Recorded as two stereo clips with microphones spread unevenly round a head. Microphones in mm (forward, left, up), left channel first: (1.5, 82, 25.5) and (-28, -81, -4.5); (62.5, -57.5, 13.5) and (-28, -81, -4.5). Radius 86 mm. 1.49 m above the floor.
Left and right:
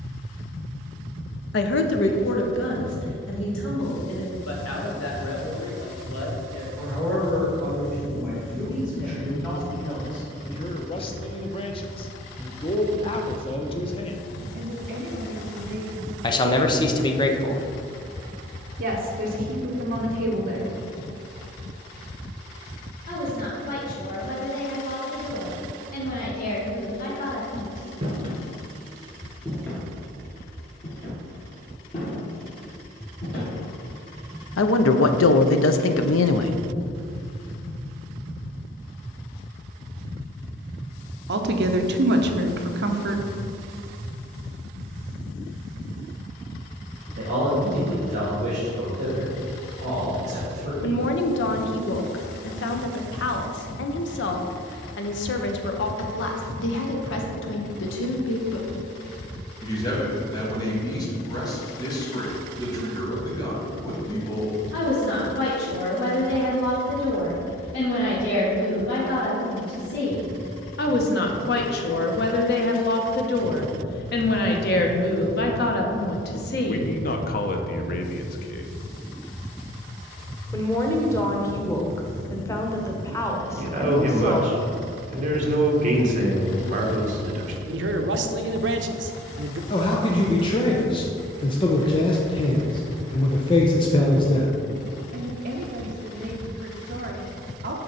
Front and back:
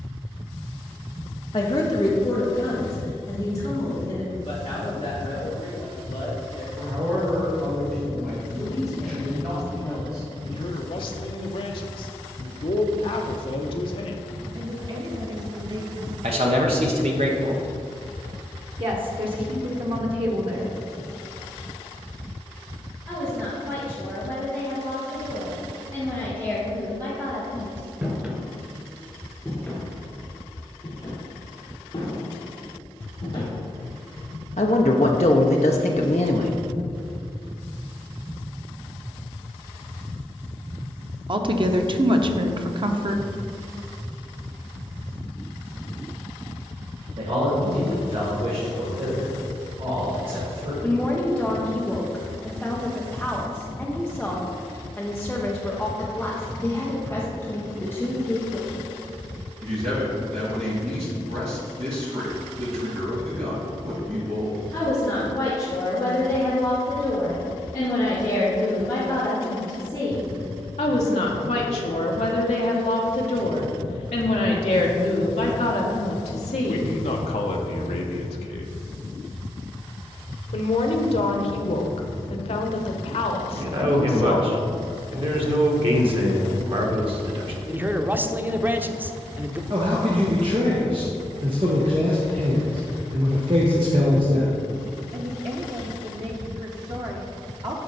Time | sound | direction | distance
1.5 | a woman speaking | 65° left | 0.5 m
4.5 | a man speaking | 75° left | 1.8 m
6.8 | a man speaking | 165° left | 1.9 m
8.6 | a man speaking | 90° left | 3 m
10.4 | a man speaking | 30° left | 0.7 m
14.5 | a woman speaking | 130° right | 2 m
16.2 | a man speaking | 145° left | 0.8 m
18.8 | a woman speaking | 140° right | 1.3 m
23.1 | a woman speaking | 120° left | 1.9 m
28.0 | footsteps | 105° right | 1.5 m
34.6 | a man speaking | 60° left | 0.6 m
41.3 | a woman speaking | 130° right | 0.8 m
47.2 | a man speaking | 150° right | 2.5 m
50.8 | a woman speaking | 100° left | 0.9 m
56.0 | a woman speaking | 95° left | 0.9 m
59.6 | a man speaking | 150° left | 2 m
64.7 | a woman speaking | 85° left | 3 m
70.8 | a woman speaking | 50° left | 1.1 m
76.7 | a man speaking | 45° left | 0.8 m
80.5 | a woman speaking | 5° left | 1.0 m
83.5 | a man speaking | 145° right | 1.6 m
87.7 | a man speaking | 90° right | 0.6 m
89.7 | a man speaking | 135° left | 0.7 m
95.1 | a woman speaking | 130° right | 0.9 m